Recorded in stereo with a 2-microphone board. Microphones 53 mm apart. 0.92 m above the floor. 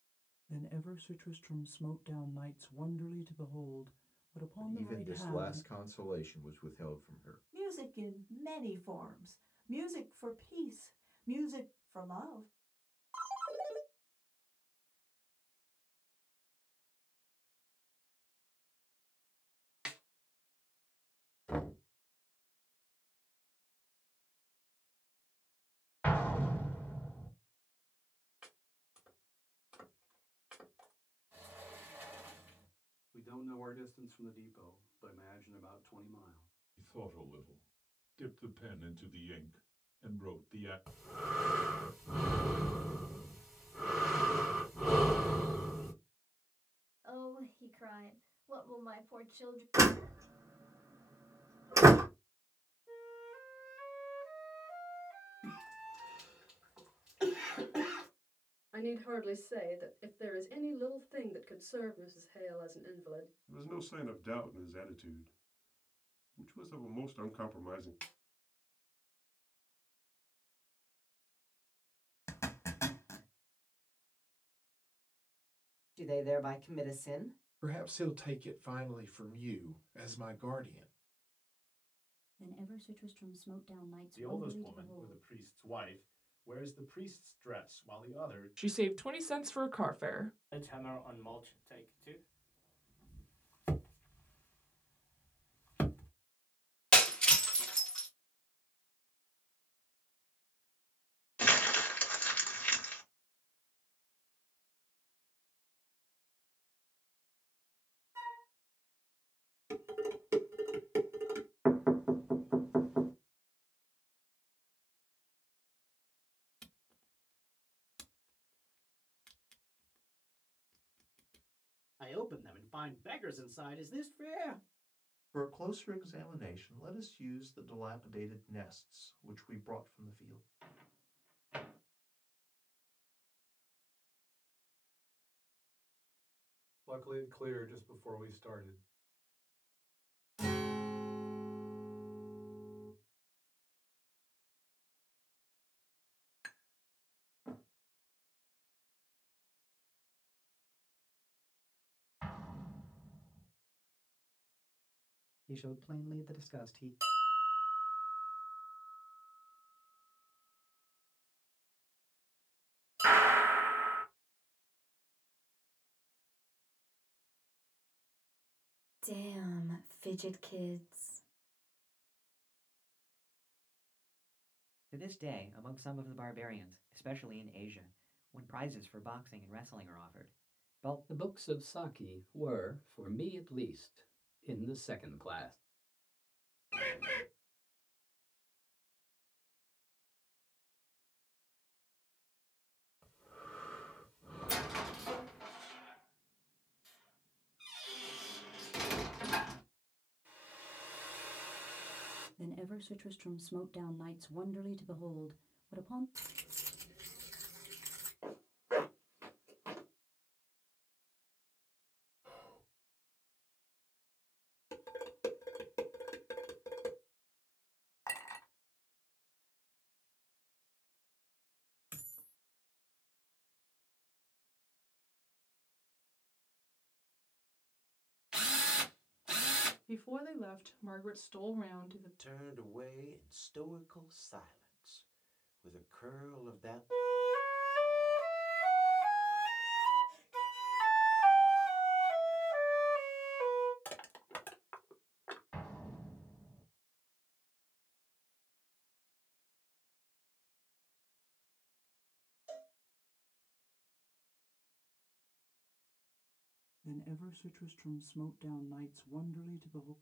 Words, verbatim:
Then ever Sir Tristram smote down knights wonderly to behold, but upon the right hand... Even this last consolation was withheld from her. Music in many forms. Music for peace. Music for love. We don't know our distance from the depot, but imagine about twenty miles. He thought a little, dipped the pen into the ink, and wrote the act. Oh, he cried, what will my poor children... I need hardly say that if there is any little thing that could serve Missus Hale as an invalid... There was no sign of doubt in his attitude, which was of a most uncompromising... Do they thereby commit a sin? Perhaps he'll take it finally from you, as my guardian. Then ever Sir Tristram smote down knights... The oldest woman, or the priest's wife, wears the priest's dress, while the other... She saved twenty cents for a car fare. A hammer on mulch, take two. I open them and find beggars inside. Is this fair? For a closer examination, let us use the dilapidated nests which we brought from the field. Luckily, it cleared just before we started. He showed plainly the disgust he... Damn, fidget kids. To this day, among some of the barbarians, especially in Asia, when prizes for boxing and wrestling are offered, well, the books of Saki were, for me at least, in the second class. Then ever Sir Tristram smote down knights wonderly to behold, but upon... Before they left, Margaret stole round to the... Turned away in stoical silence, with a curl of that... Then ever Sir Tristram smote down knights wonderly to behold.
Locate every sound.
0.5 s a woman speaking: 45° left (ahead or behind), 0.7 m
4.6 s a man speaking: 55° left (ahead or behind), 0.6 m
7.5 s a woman speaking: 60° right (ahead or behind), 1.3 m
13.1 s a ringtone: 35° right (ahead or behind), 0.7 m
19.9 s a snare drum: 15° right (ahead or behind), 0.8 m
21.5 s knocking: 20° left (ahead or behind), 0.6 m
26.0 s an explosion: 30° left (ahead or behind), 1.3 m
28.4 s chopping: 15° right (ahead or behind), 1.6 m
31.3 s a sliding door: 35° right (ahead or behind), 1.6 m
33.1 s a man speaking: 55° left (ahead or behind), 0.9 m
36.8 s a man speaking: 15° right (ahead or behind), 1.6 m
40.9 s breathing: centre (ahead or behind), 1.6 m
47.0 s a woman speaking: 55° right (ahead or behind), 1.4 m
49.7 s a door slam: 75° right (ahead or behind), 0.7 m
52.9 s a flute: 10° right (ahead or behind), 0.8 m
55.4 s a cough: 10° right (ahead or behind), 1.9 m
58.7 s a woman speaking: 45° right (ahead or behind), 1.4 m
63.5 s a man speaking: centre (ahead or behind), 1.2 m
68.0 s a snare drum: 25° left (ahead or behind), 0.8 m
72.3 s a zipper: 60° left (ahead or behind), 0.7 m
76.0 s a man speaking: centre (ahead or behind), 1.7 m
77.6 s a man speaking: 20° right (ahead or behind), 0.9 m
82.4 s a woman speaking: 10° left (ahead or behind), 1.3 m
84.2 s a man speaking: 25° left (ahead or behind), 1.4 m
88.6 s a woman speaking: 10° right (ahead or behind), 0.6 m
90.5 s hammering: 35° left (ahead or behind), 1.2 m
96.9 s breaking glass: 15° left (ahead or behind), 1.0 m
101.4 s crumpling: 30° left (ahead or behind), 1.0 m
108.2 s a flute: 55° right (ahead or behind), 1.1 m
109.7 s dishes clattering: 55° right (ahead or behind), 1.3 m
111.7 s knocking: 10° right (ahead or behind), 0.8 m
116.6 s a camera shutter: 10° left (ahead or behind), 0.6 m
122.0 s a man speaking: 20° right (ahead or behind), 0.7 m
125.3 s a man speaking: 5° left (ahead or behind), 1.3 m
130.6 s a microwave: 20° right (ahead or behind), 0.7 m
136.9 s a man speaking: 45° right (ahead or behind), 1.4 m
140.4 s a guitar: 5° right (ahead or behind), 1.6 m
146.4 s tapping: 5° left (ahead or behind), 1.0 m
152.2 s an explosion: 5° right (ahead or behind), 1.8 m
155.5 s a man speaking: 20° left (ahead or behind), 0.6 m
157.0 s a bell: 65° right (ahead or behind), 1.1 m
163.0 s a gunshot: 50° right (ahead or behind), 1.0 m
169.0 s a woman speaking: 45° right (ahead or behind), 1.2 m
174.9 s a man speaking: 30° right (ahead or behind), 0.5 m
181.1 s a man speaking: 20° left (ahead or behind), 0.8 m
186.7 s a bird: 35° left (ahead or behind), 0.9 m
193.0 s breathing: 15° left (ahead or behind), 0.9 m
194.4 s a squeak: centre (ahead or behind), 0.8 m
200.2 s a hair dryer: 35° right (ahead or behind), 1.0 m
202.4 s a woman speaking: 5° right (ahead or behind), 0.5 m
206.2 s keys jangling: 75° right (ahead or behind), 0.7 m
208.2 s a zipper: 55° right (ahead or behind), 1.3 m
212.2 s whispering: 25° right (ahead or behind), 0.9 m
214.7 s dishes clattering: 70° left (ahead or behind), 0.9 m
218.1 s a clink: 70° left (ahead or behind), 1.2 m
221.9 s a dropped coin: 40° right (ahead or behind), 1.0 m
228.3 s a drill: 15° right (ahead or behind), 1.2 m
229.9 s a woman speaking: 25° left (ahead or behind), 0.9 m
232.2 s a woman speaking: 15° right (ahead or behind), 0.8 m
236.9 s a flute: 5° left (ahead or behind), 1.6 m
243.8 s crushing: 35° left (ahead or behind), 0.7 m
245.5 s an explosion: 15° left (ahead or behind), 1.4 m
252.5 s a cowbell: 25° right (ahead or behind), 1.4 m
256.8 s a woman speaking: 60° left (ahead or behind), 1.0 m